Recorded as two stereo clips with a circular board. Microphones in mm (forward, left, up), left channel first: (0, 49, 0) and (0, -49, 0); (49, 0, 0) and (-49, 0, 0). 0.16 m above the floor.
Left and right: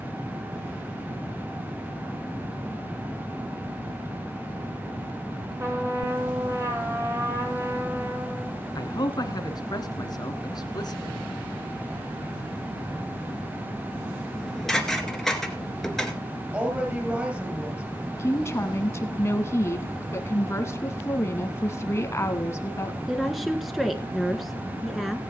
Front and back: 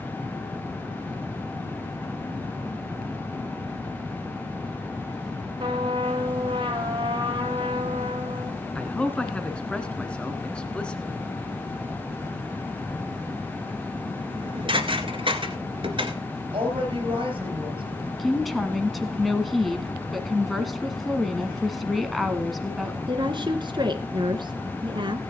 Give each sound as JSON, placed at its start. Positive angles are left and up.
{"t": 5.6, "sound": "a trumpet", "azimuth_deg": -145, "distance_m": 1.8}
{"t": 8.8, "sound": "a man speaking", "azimuth_deg": 75, "distance_m": 1.6}
{"t": 14.3, "sound": "dishes clattering", "azimuth_deg": 175, "distance_m": 1.7}
{"t": 16.5, "sound": "a woman speaking", "azimuth_deg": -155, "distance_m": 3.0}
{"t": 18.2, "sound": "a woman speaking", "azimuth_deg": 90, "distance_m": 1.1}
{"t": 23.1, "sound": "a woman speaking", "azimuth_deg": -175, "distance_m": 1.6}